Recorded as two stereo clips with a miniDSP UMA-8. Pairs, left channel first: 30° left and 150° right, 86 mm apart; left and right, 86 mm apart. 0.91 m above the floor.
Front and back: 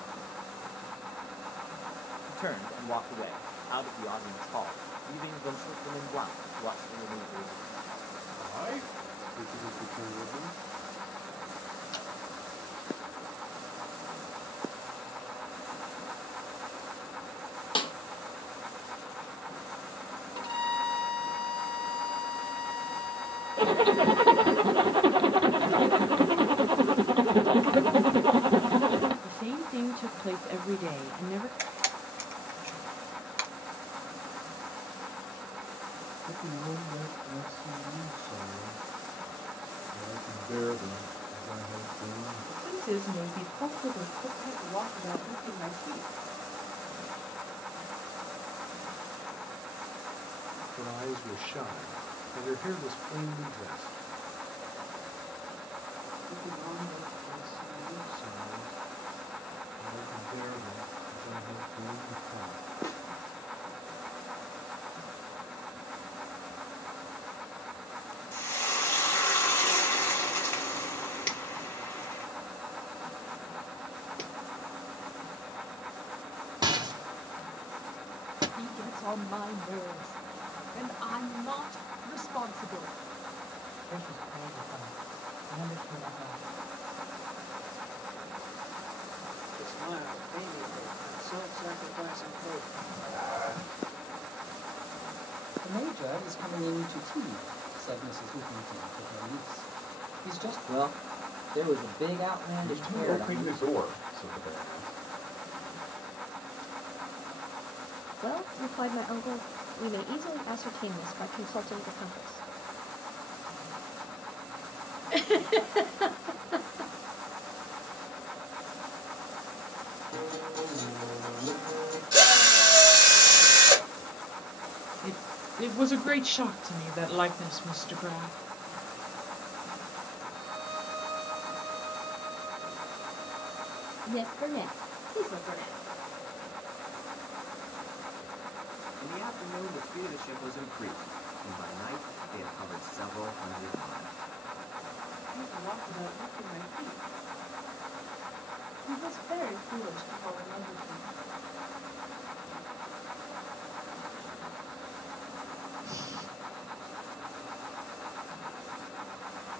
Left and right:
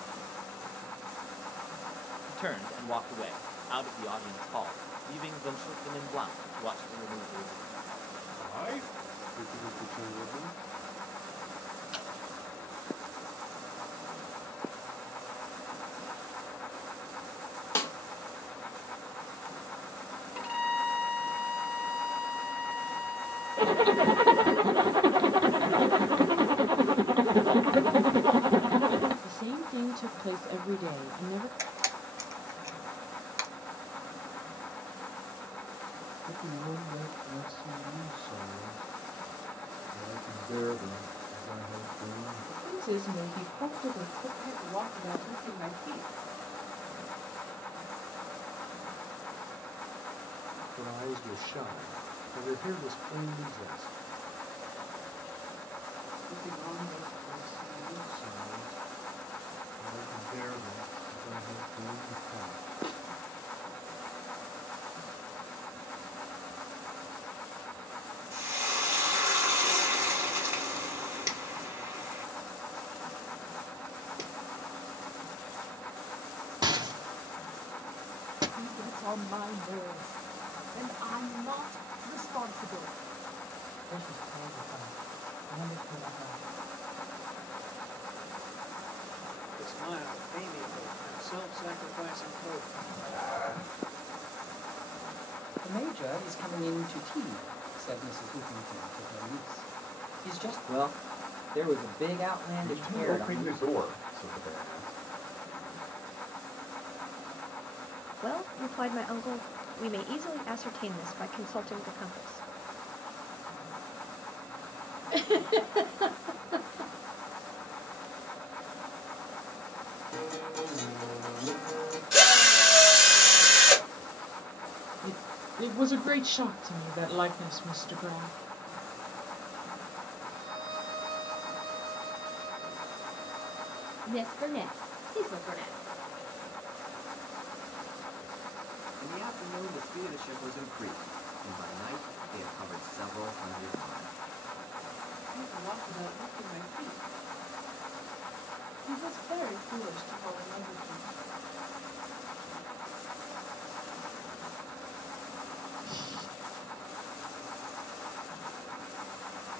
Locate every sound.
2.3 s a man speaking: 10° left, 0.6 m
8.4 s a man speaking: 170° left, 0.9 m
11.9 s dripping: 10° right, 0.8 m
17.8 s a snare drum: 30° left, 0.9 m
20.4 s a violin: 165° right, 1.6 m
23.6 s a zipper: 125° right, 0.6 m
29.2 s a woman speaking: 85° right, 0.7 m
31.6 s a camera shutter: 110° right, 0.8 m
36.3 s a man speaking: 90° right, 1.2 m
42.6 s a woman speaking: 85° right, 1.3 m
44.4 s a woman speaking: 30° right, 1.8 m
50.8 s a man speaking: 80° right, 1.0 m
56.3 s a man speaking: 165° right, 1.7 m
62.8 s a snare drum: 80° left, 0.9 m
68.3 s frying: 35° right, 1.9 m
71.3 s a finger snap: 40° right, 1.7 m
76.6 s a rattle: 120° right, 0.7 m
78.6 s a woman speaking: 55° right, 0.9 m
83.9 s a man speaking: 90° right, 1.9 m
89.6 s a man speaking: 175° left, 1.1 m
92.8 s a cat meowing: 160° left, 1.3 m
95.6 s a man speaking: 170° left, 1.4 m
100.7 s a man speaking: 155° right, 0.7 m
102.6 s a man speaking: 40° left, 1.5 m
108.2 s a woman speaking: 10° left, 0.7 m
115.1 s a giggle: 60° right, 1.2 m
120.1 s a guitar: 175° right, 1.6 m
122.1 s a drill: 175° right, 1.6 m
125.0 s a woman speaking: 65° right, 1.3 m
130.3 s a violin: 110° right, 1.9 m
134.1 s a woman speaking: 5° right, 0.8 m
139.0 s a man speaking: 30° right, 2.5 m
145.3 s a woman speaking: 30° right, 1.7 m
148.9 s a woman speaking: 100° right, 2 m
155.8 s breathing: 105° right, 0.7 m